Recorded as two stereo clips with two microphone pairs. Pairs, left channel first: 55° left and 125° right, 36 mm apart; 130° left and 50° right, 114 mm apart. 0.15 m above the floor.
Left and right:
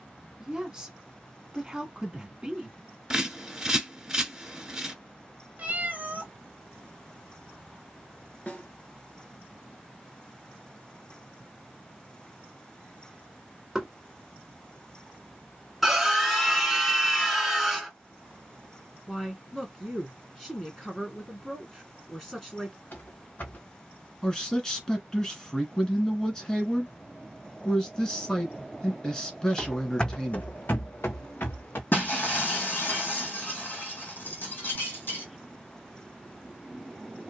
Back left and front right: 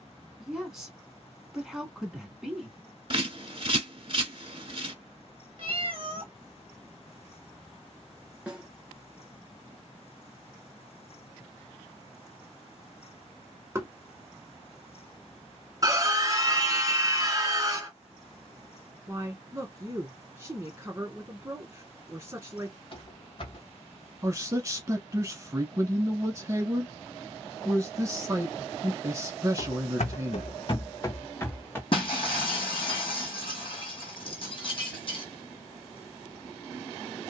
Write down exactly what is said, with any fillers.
Yes, but how could that be? Why, look, you. She may cover it with a brooch, or such like. Are such specters frequent in the woods, Hayward? Or is this sight a special entertainment?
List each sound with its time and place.
0.4 s a woman speaking: 125° right, 1.0 m
3.1 s a bird: 50° right, 0.8 m
5.6 s a cat meowing: 85° right, 1.1 m
8.5 s a snare drum: 25° left, 1.1 m
13.8 s knocking: 65° right, 0.9 m
15.8 s a scream: 35° right, 1.6 m
19.1 s a woman speaking: 15° right, 1.8 m
22.9 s running footsteps: 90° left, 1.1 m
24.2 s a man speaking: 5° right, 1.3 m
29.6 s running footsteps: 150° left, 0.5 m; by 31.8 s 55° left, 1.1 m
31.9 s breaking glass: 90° left, 1.8 m